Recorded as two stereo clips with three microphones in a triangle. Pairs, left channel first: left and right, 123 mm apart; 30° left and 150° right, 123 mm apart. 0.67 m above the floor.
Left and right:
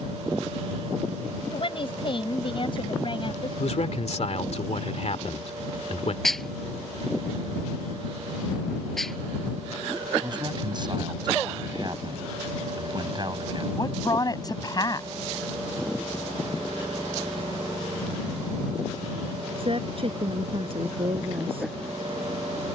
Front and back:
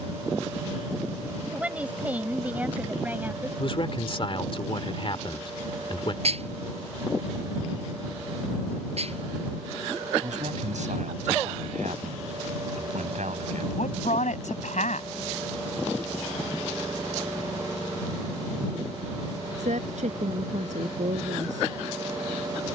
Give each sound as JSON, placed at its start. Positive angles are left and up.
{"t": 1.5, "sound": "a woman speaking", "azimuth_deg": 130}
{"t": 3.6, "sound": "a man speaking", "azimuth_deg": 70}
{"t": 6.2, "sound": "dishes clattering", "azimuth_deg": 180}
{"t": 10.2, "sound": "a man speaking", "azimuth_deg": -140}
{"t": 13.8, "sound": "a woman speaking", "azimuth_deg": 35}
{"t": 19.6, "sound": "a woman speaking", "azimuth_deg": -130}